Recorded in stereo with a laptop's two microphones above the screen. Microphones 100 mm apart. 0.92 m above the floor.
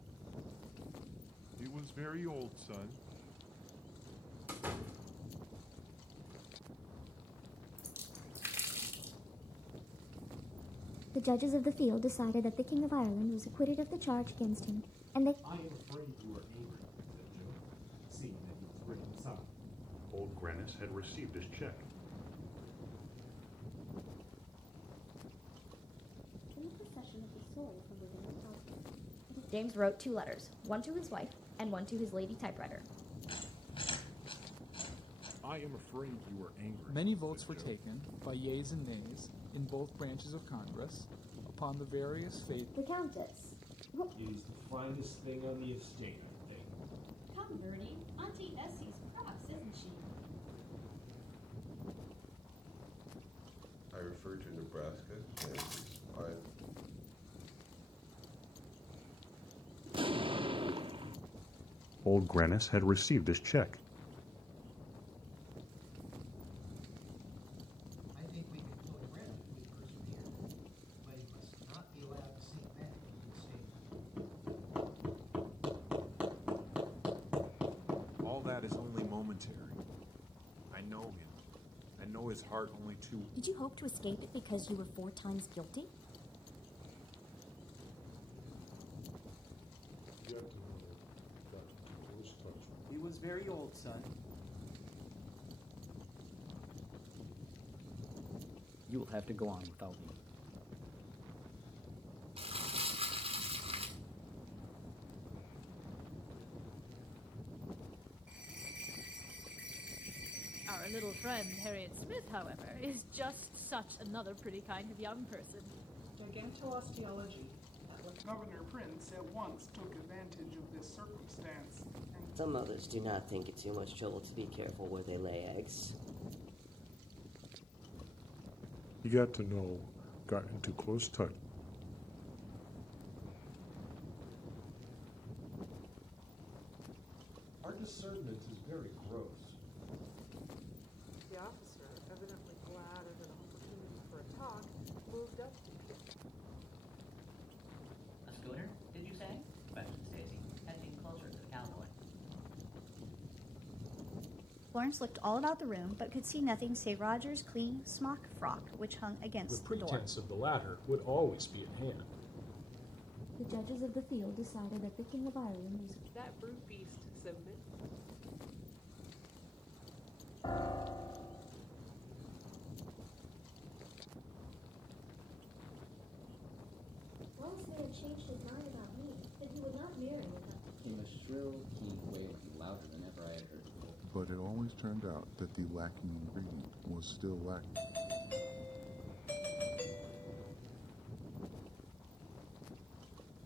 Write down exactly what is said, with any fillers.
He was very old, son. The judges of the field decided that the King of Ireland was acquitted of the charge against him, and they... I am afraid you are angry, said Joe, seeing that he was written aside. Old Grannis had received his check. In the procession of the soul from within the house, James wrote two letters, one to his wife and one to his lady typewriter. I am afraid you are angry. Many votes were taken, by yeas and nays, in both branches of Congress, upon the various fate... The Countess. Is the finest thing on the estate, I think. Come, Bertie. Auntie Essie's cross, isn't she? I refer to Nebraska as I... Old Grannis had received his check. His heart only too... Did you hope to escape it because you were four times guilty? He was very old, son. You will have to go on without me. Our little friend, Harriet Smith, however, is just such another pretty kind of young person. Gigantosteology. Governor Prince at once took advantage of this circumstance. And some mothers do not think it too much trouble to be careful where they lay eggs. He got to know, got into close touch. Our discernment is very gross. The officer, evidently glad of an opportunity for a talk, moved up. A schooner, did you say? Questioned Stacy, heading closer to the cowboy. Florence looked all about the room, but could see nothing save Roger's clean smock frock, which hung against the door. The pretense of the latter would always be at hand. The judges of the field decided that the King of Ireland was... That brute beast, Simon. Wallace may have changed his mind about me, that he would not marry without... Came a shrill, keen wailing, louder than ever I had heard before. But it always turned out that the lacking ingredient was still lacking.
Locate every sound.
1.6 s a man speaking: 10° right (ahead or behind), 0.8 m
4.5 s a door slam: 20° right (ahead or behind), 2.5 m
7.8 s a splash: 25° right (ahead or behind), 2 m
11.2 s a woman speaking: 25° left (ahead or behind), 1.1 m
15.4 s a man speaking: 30° right (ahead or behind), 6 m
20.1 s a man speaking: 15° right (ahead or behind), 2.5 m
26.6 s a woman speaking: 45° left (ahead or behind), 1.6 m
29.5 s a woman speaking: 5° left (ahead or behind), 1.0 m
33.3 s a squeak: 60° left (ahead or behind), 3 m
35.4 s a man speaking: 20° right (ahead or behind), 1.2 m
36.9 s a man speaking: 45° left (ahead or behind), 0.5 m
42.8 s a woman speaking: 55° left (ahead or behind), 1.5 m
44.1 s a man speaking: 80° right, 6 m
47.3 s a woman speaking: 80° right, 7.5 m
53.9 s a man speaking: centre (ahead or behind), 5 m
55.4 s a splash: centre (ahead or behind), 3 m
59.9 s an explosion: 60° right (ahead or behind), 0.6 m
62.0 s a man speaking: 35° left (ahead or behind), 0.5 m
68.1 s a man speaking: 10° right (ahead or behind), 8.5 m
73.9 s hammering: 10° right (ahead or behind), 7 m
78.2 s a man speaking: 30° right (ahead or behind), 1.2 m
83.4 s a woman speaking: 50° left (ahead or behind), 1.0 m
90.2 s a man speaking: 80° left, 4 m
92.9 s a man speaking: 35° left (ahead or behind), 2.5 m
98.9 s a man speaking: 15° right (ahead or behind), 1.0 m
102.4 s crumpling: 75° right (ahead or behind), 7.5 m
108.3 s a bell: 15° right (ahead or behind), 8 m
110.7 s a woman speaking: 15° right (ahead or behind), 1.0 m
116.2 s a woman speaking: 60° right (ahead or behind), 6 m
118.2 s a woman speaking: 5° right (ahead or behind), 6.5 m
122.4 s a man speaking: 75° right (ahead or behind), 2.0 m
129.0 s a man speaking: 25° left (ahead or behind), 0.6 m
137.6 s a man speaking: 35° right (ahead or behind), 5.5 m
141.3 s a woman speaking: 35° left (ahead or behind), 3 m
148.2 s a man speaking: 10° left (ahead or behind), 6 m
154.7 s a woman speaking: 20° right (ahead or behind), 1.0 m
159.5 s a man speaking: 45° left (ahead or behind), 2.5 m
163.4 s a woman speaking: 30° left (ahead or behind), 1.9 m
166.1 s a woman speaking: 10° left (ahead or behind), 3.5 m
170.4 s a piano: 50° left (ahead or behind), 1.5 m
177.4 s a woman speaking: 75° right (ahead or behind), 3.5 m
180.8 s a man speaking: 55° right (ahead or behind), 2 m
184.0 s a man speaking: 50° right (ahead or behind), 0.6 m
187.8 s a doorbell: 15° left (ahead or behind), 4.5 m